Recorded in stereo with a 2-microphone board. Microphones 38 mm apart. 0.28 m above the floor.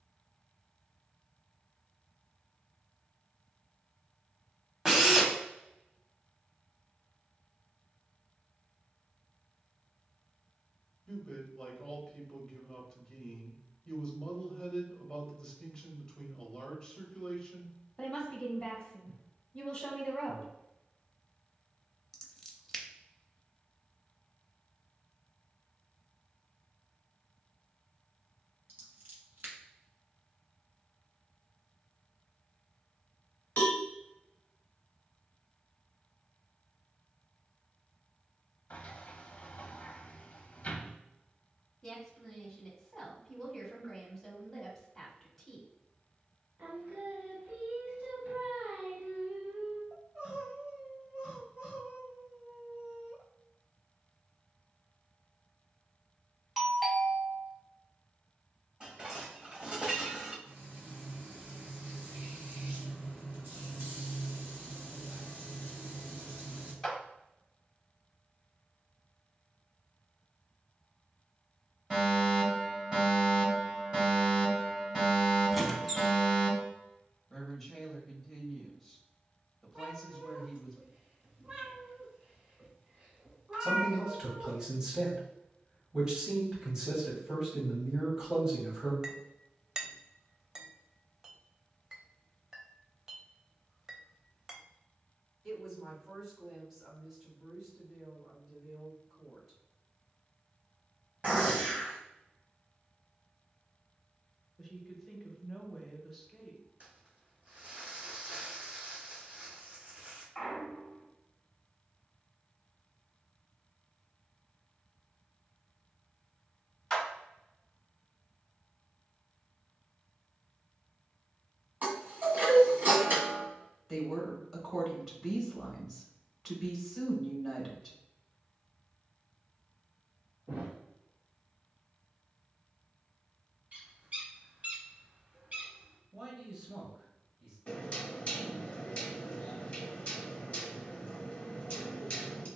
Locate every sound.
4.8 s a drill: 15° right (ahead or behind), 0.8 m
11.1 s a man speaking: 15° left (ahead or behind), 0.9 m
18.0 s a woman speaking: 20° left (ahead or behind), 1.1 m
22.1 s scissors: 10° left (ahead or behind), 0.6 m
28.7 s scissors: 70° right (ahead or behind), 1.2 m
33.6 s a cowbell: 45° left (ahead or behind), 1.2 m
38.7 s a sliding door: 40° left (ahead or behind), 0.7 m
41.8 s a woman speaking: 5° left (ahead or behind), 1.2 m
46.6 s singing: 55° right (ahead or behind), 1.2 m
49.9 s crying: 30° right (ahead or behind), 0.9 m
56.6 s a doorbell: 5° right (ahead or behind), 1.3 m
58.8 s dishes clattering: 30° right (ahead or behind), 0.8 m
60.5 s frying: 60° right (ahead or behind), 1.8 m
66.8 s a clap: 10° left (ahead or behind), 1.0 m
71.9 s a fire alarm: 25° right (ahead or behind), 1.9 m
75.5 s a squeak: centre (ahead or behind), 0.5 m
77.3 s a woman speaking: 5° left (ahead or behind), 1.3 m
79.8 s a cat meowing: 35° right (ahead or behind), 1.3 m
83.6 s a man speaking: 20° right (ahead or behind), 1.6 m
89.0 s a clink: 20° right (ahead or behind), 0.5 m
95.4 s a woman speaking: 15° right (ahead or behind), 1.6 m
101.2 s a gunshot: 40° right (ahead or behind), 1.9 m
104.6 s a woman speaking: 5° right (ahead or behind), 0.9 m
106.8 s crumpling: 40° right (ahead or behind), 1.2 m
110.3 s a clunk: 5° right (ahead or behind), 1.2 m
116.9 s a clap: 15° left (ahead or behind), 1.4 m
121.8 s a chime: 55° right (ahead or behind), 1.2 m
123.9 s a woman speaking: 10° right (ahead or behind), 1.0 m
130.5 s a thud: 75° right (ahead or behind), 1.6 m
133.7 s a bird: 45° right (ahead or behind), 0.9 m
136.1 s a man speaking: 25° right (ahead or behind), 1.0 m
137.7 s knocking: 30° left (ahead or behind), 0.9 m